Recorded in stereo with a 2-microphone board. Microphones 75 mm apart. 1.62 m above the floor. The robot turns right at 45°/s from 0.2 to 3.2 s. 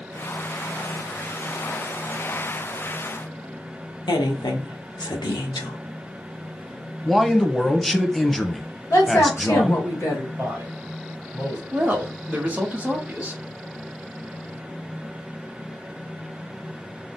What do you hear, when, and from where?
4.1 s a woman speaking: 65° left (ahead or behind), 0.8 m
7.0 s a man speaking: centre (ahead or behind), 0.6 m
8.9 s a woman speaking: 40° left (ahead or behind), 1.2 m
10.4 s a man speaking: 30° right (ahead or behind), 1.3 m
11.7 s a woman speaking: 20° right (ahead or behind), 0.9 m